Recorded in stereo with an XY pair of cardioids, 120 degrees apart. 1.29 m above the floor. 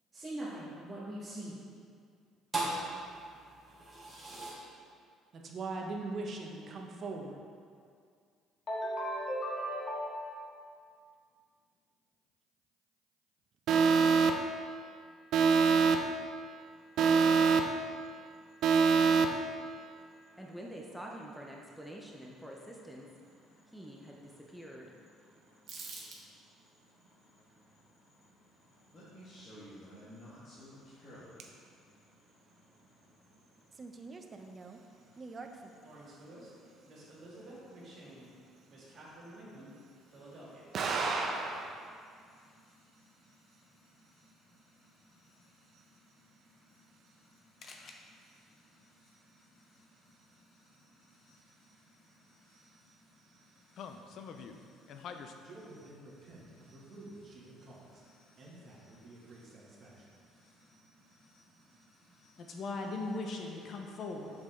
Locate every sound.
0.1 s a woman speaking: 15° right, 1.9 m
2.5 s a thud: 15° right, 2.5 m
5.3 s a woman speaking: 40° right, 1.0 m
8.7 s a ringtone: 45° left, 1.6 m
13.7 s an alarm: 65° right, 0.5 m
20.4 s a woman speaking: straight ahead, 0.7 m
25.7 s crumpling: 50° right, 1.5 m
28.9 s a man speaking: 45° left, 1.7 m
31.4 s a finger snap: 65° right, 0.7 m
33.7 s a woman speaking: 25° right, 0.6 m
35.8 s a woman speaking: 50° right, 3 m
40.7 s an explosion: 50° right, 0.8 m
47.6 s a camera shutter: 40° left, 0.7 m
53.8 s a man speaking: 60° left, 0.6 m
55.4 s a man speaking: 35° right, 1.9 m
62.4 s a woman speaking: 55° left, 1.0 m